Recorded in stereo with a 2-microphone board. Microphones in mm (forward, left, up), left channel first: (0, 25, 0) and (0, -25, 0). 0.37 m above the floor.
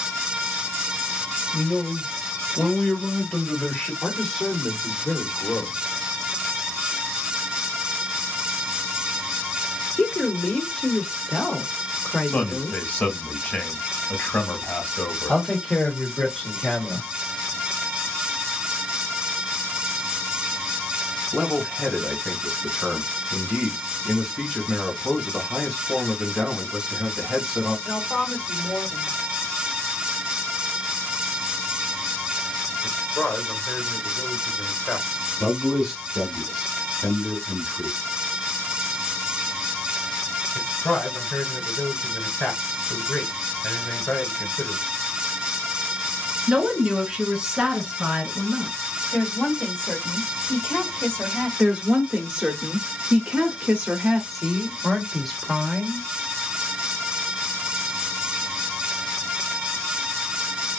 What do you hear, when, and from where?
1.5 s a man speaking: 20° left (ahead or behind), 1.3 m
4.0 s a man speaking: 15° left (ahead or behind), 0.8 m
10.0 s a woman speaking: 20° left (ahead or behind), 0.8 m
12.3 s a man speaking: 35° left (ahead or behind), 1.2 m
15.3 s a man speaking: 15° left (ahead or behind), 1.2 m
21.3 s a man speaking: 5° right (ahead or behind), 1.8 m
27.9 s a woman speaking: 40° left (ahead or behind), 1.2 m
32.8 s a man speaking: 35° left (ahead or behind), 1.5 m
35.4 s a man speaking: 5° right (ahead or behind), 1.2 m
40.5 s a man speaking: 30° left (ahead or behind), 1.9 m
46.5 s a woman speaking: 15° right (ahead or behind), 2 m
49.1 s a woman speaking: 35° left (ahead or behind), 1.4 m
51.6 s a woman speaking: 20° right (ahead or behind), 0.8 m
54.3 s a woman speaking: centre (ahead or behind), 1.1 m